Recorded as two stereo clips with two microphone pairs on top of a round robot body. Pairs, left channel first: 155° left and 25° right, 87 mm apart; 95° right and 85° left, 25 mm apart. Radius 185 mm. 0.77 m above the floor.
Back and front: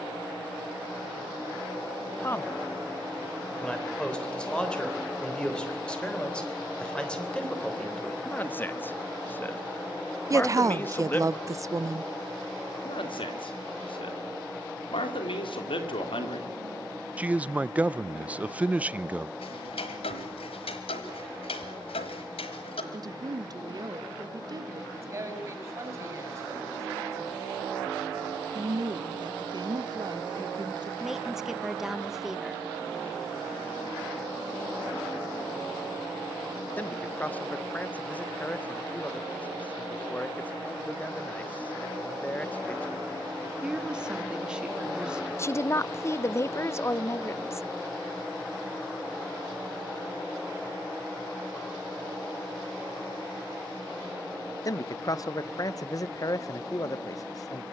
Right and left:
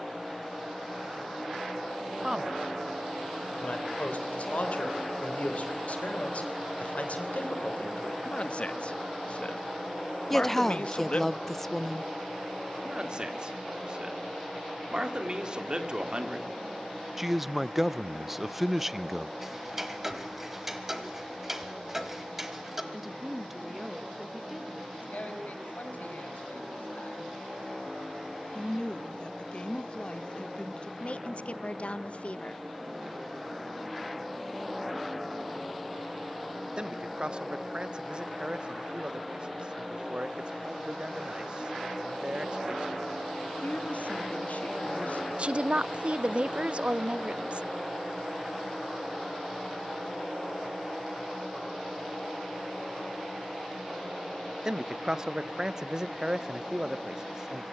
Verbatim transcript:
Comment. When I proposed this launcher in view of certain experiments, I find some difficulty in doing it. Nonsense, he said. Yet how he had loved this woman. Nonsense, he said. Martha means to live to a hundred. She is my governess, a finishing governess. And to whom do we owe what we did? He knew that the game of love had been to Mate and Skipper down with fever. Then we could cross over to France and visit Paris and a few other places. Before it gets cold, go down to Nice. And from there to Italy. Here was something she understood. She did not plead the vapors or the maroons. Then we could cross over to France and visit Paris and a few other places. And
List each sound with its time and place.
2.2 s a woman speaking: 100° left, 0.7 m
3.6 s a man speaking: 125° right, 3.5 m
8.2 s a man speaking: 135° right, 1.5 m
10.3 s a woman speaking: 10° right, 0.6 m
12.8 s a man speaking: 135° left, 3 m
17.2 s a man speaking: 20° left, 0.5 m
19.4 s ticking: 165° left, 1.1 m
22.9 s a woman speaking: 5° left, 1.5 m
24.9 s a man speaking: 80° right, 5 m
28.6 s a woman speaking: 45° right, 1.0 m
31.0 s a woman speaking: 100° right, 1.3 m
36.8 s a man speaking: 80° left, 1.0 m
43.6 s a woman speaking: 100° right, 2.5 m
45.4 s a woman speaking: 90° left, 0.5 m
54.6 s a man speaking: 120° left, 0.7 m